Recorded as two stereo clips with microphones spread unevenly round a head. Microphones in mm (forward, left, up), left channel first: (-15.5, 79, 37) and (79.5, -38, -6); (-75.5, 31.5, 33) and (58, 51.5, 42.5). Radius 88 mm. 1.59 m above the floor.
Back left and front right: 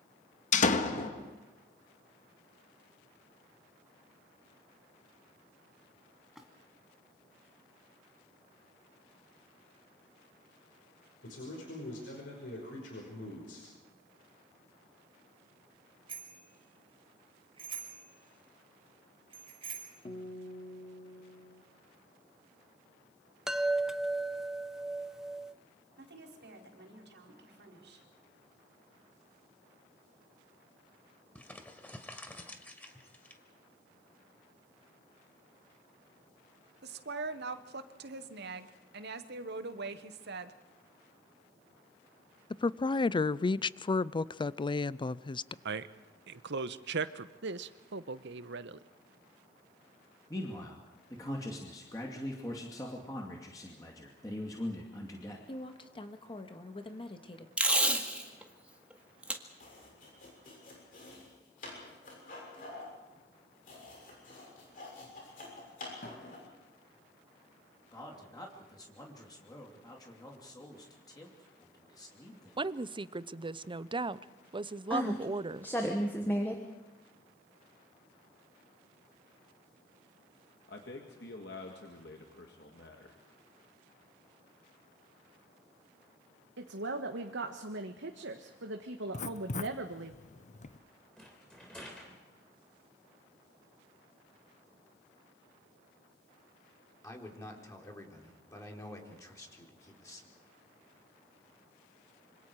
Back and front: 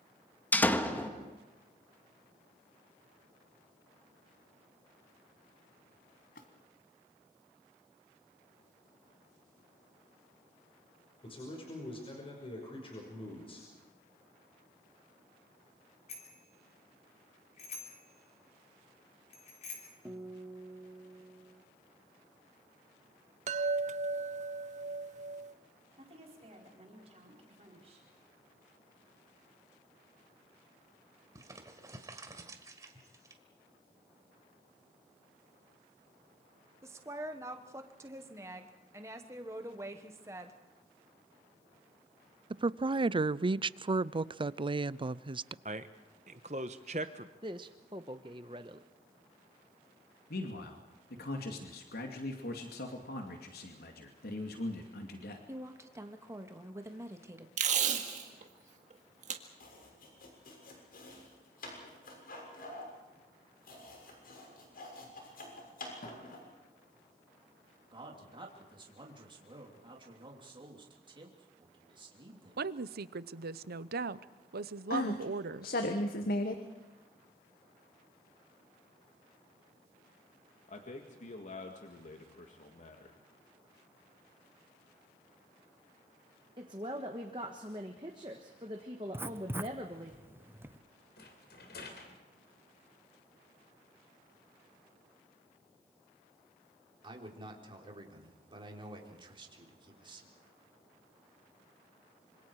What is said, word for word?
But Sir Richmond was evidently a creature of moods. Nothing is fair that money or talent can furnish. The squire now clucked to his nag, and as they rode away he said, The proprietor reached for a book that lay above his desk. I enclosed check for this. Hobo gave readily. Meanwhile, the consciousness gradually forced itself upon Richard Saint Ledger that he was wounded unto death. He walked down the corridor with a meditative. God did not put this wondrous world without your young souls to tilt or to mislead them. One of the secrets of this, no doubt, was his love of order. Shuddered Missus Meredith. I beg to be allowed to relate a personal matter. It's well that we've got so many pictures, for the people at home would never believe. I would not tell everybody, but I know I can trust you to keep a secret.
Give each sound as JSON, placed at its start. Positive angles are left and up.
{"t": 0.5, "sound": "a door slam", "azimuth_deg": 110, "distance_m": 1.4}
{"t": 6.3, "sound": "a splash", "azimuth_deg": -155, "distance_m": 2.0}
{"t": 11.2, "sound": "a man speaking", "azimuth_deg": 140, "distance_m": 5.5}
{"t": 16.1, "sound": "a bicycle bell", "azimuth_deg": -115, "distance_m": 3.0}
{"t": 20.1, "sound": "a guitar", "azimuth_deg": 85, "distance_m": 2.0}
{"t": 23.5, "sound": "a chime", "azimuth_deg": 40, "distance_m": 0.7}
{"t": 26.0, "sound": "a woman speaking", "azimuth_deg": -45, "distance_m": 4.5}
{"t": 31.4, "sound": "crumpling", "azimuth_deg": 65, "distance_m": 2.0}
{"t": 36.8, "sound": "a woman speaking", "azimuth_deg": -65, "distance_m": 1.3}
{"t": 42.5, "sound": "a woman speaking", "azimuth_deg": 65, "distance_m": 0.6}
{"t": 45.6, "sound": "a man speaking", "azimuth_deg": -45, "distance_m": 1.0}
{"t": 47.4, "sound": "a man speaking", "azimuth_deg": -50, "distance_m": 0.9}
{"t": 50.3, "sound": "a man speaking", "azimuth_deg": -160, "distance_m": 2.5}
{"t": 55.5, "sound": "a woman speaking", "azimuth_deg": 75, "distance_m": 1.8}
{"t": 57.6, "sound": "tape being pulled", "azimuth_deg": 35, "distance_m": 1.9}
{"t": 59.6, "sound": "chopping", "azimuth_deg": 175, "distance_m": 6.5}
{"t": 66.0, "sound": "a thud", "azimuth_deg": 165, "distance_m": 6.0}
{"t": 67.9, "sound": "a man speaking", "azimuth_deg": 65, "distance_m": 3.0}
{"t": 72.6, "sound": "a woman speaking", "azimuth_deg": 10, "distance_m": 0.7}
{"t": 74.9, "sound": "a woman speaking", "azimuth_deg": -150, "distance_m": 1.4}
{"t": 80.7, "sound": "a man speaking", "azimuth_deg": 155, "distance_m": 2.0}
{"t": 86.6, "sound": "a woman speaking", "azimuth_deg": -55, "distance_m": 1.4}
{"t": 89.1, "sound": "writing", "azimuth_deg": 85, "distance_m": 1.0}
{"t": 91.2, "sound": "a rattle", "azimuth_deg": -150, "distance_m": 3.0}
{"t": 97.0, "sound": "a man speaking", "azimuth_deg": 60, "distance_m": 4.0}